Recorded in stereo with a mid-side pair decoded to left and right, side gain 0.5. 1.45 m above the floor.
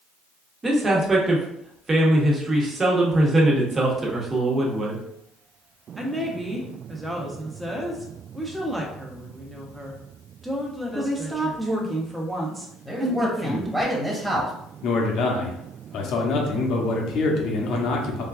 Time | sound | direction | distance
0.6 | a man speaking | 30° right | 1.2 m
6.0 | a woman speaking | 10° right | 1.1 m
10.9 | a woman speaking | 15° right | 1.0 m
12.8 | a man speaking | 10° right | 1.6 m
14.8 | a man speaking | 65° left | 0.9 m